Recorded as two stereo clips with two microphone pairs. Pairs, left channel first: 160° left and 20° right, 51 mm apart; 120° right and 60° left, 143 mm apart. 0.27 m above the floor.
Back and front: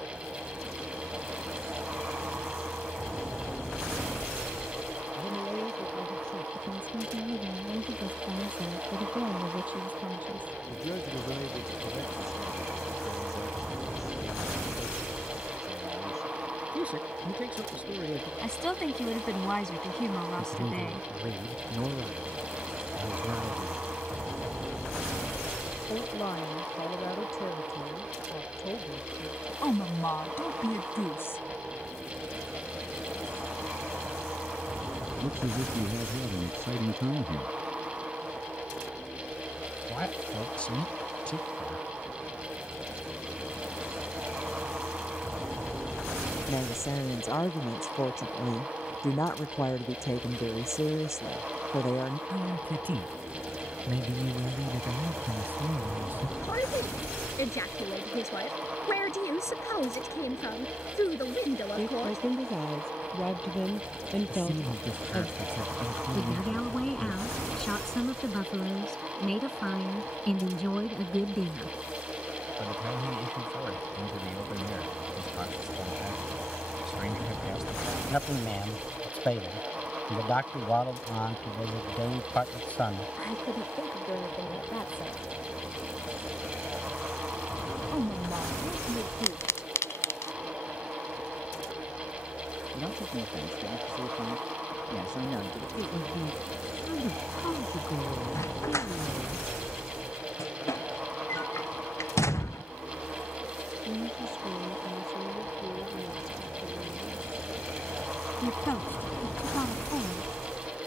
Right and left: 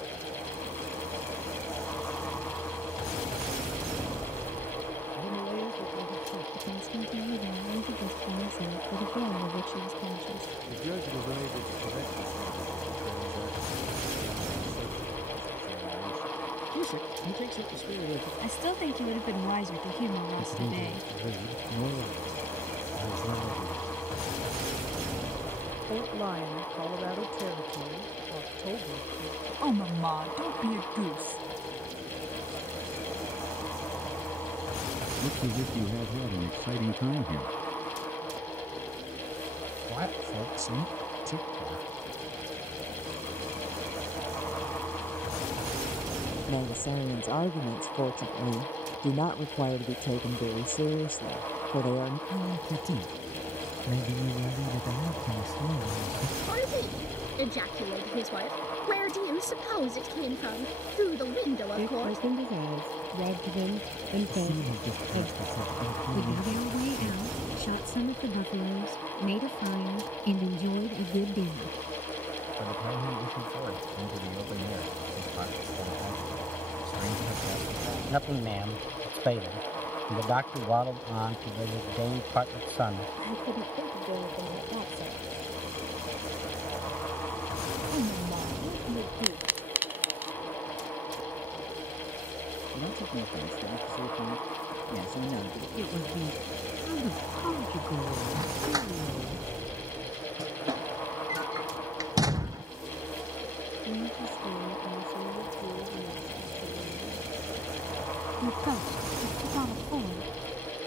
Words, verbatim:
I still think you would have been wiser to hear my last day. Fort Lyon, Colorado Territory, October. Oh, Mama, don't be a goose. Looks as if you have had an exciting time here. Quiet, folks, and tick-tock. Now the Saren's arguments, fortunately, do not require to be taken very seriously, for they are pretty. Maybe you will leave it alone for a few. Harvey! Ejaculated his wife. Where do you suppose it came from? Through the window, of course. He opened his eyes, rubbed them, and said, "We got our way out, shot some of the buffaloes, made a fire, and enjoyed a good dinner." By the time he issued forth into the open air, his pockets full of happiness. Nothing, ma'am. It's fatal. And the doctor waddled on to visit Dame Partlet's son. I couldn't think of doing anything like that, sir. Oh, my mom, where's your teeth? You're not taking offense to the position. Yes, I know, but it would be kind of conjugal. You felt it was about a phone.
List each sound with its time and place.
5.2 s a man speaking: 125° right
6.5 s a woman speaking: 85° right
10.7 s a man speaking: 135° left
16.7 s a man speaking: 85° right
18.4 s a woman speaking: 130° right
20.4 s a man speaking: 80° right
25.9 s a woman speaking: 140° left
29.6 s a woman speaking: 135° left
35.2 s a man speaking: 10° right
39.9 s a man speaking: 110° left
46.5 s a woman speaking: 175° right
52.3 s a man speaking: 60° right
56.4 s a woman speaking: 175° left
61.8 s a woman speaking: 80° left
64.3 s a man speaking: 160° right
66.1 s a woman speaking: 125° right
72.6 s a man speaking: 40° left
78.1 s a man speaking: 125° left
83.2 s a woman speaking: 110° left
87.9 s a woman speaking: 25° left
89.2 s a pop: 135° left
92.7 s a man speaking: 100° right
95.8 s a woman speaking: 165° left
98.3 s a dog barking: 130° left
103.8 s a woman speaking: 105° right
108.4 s a woman speaking: 120° left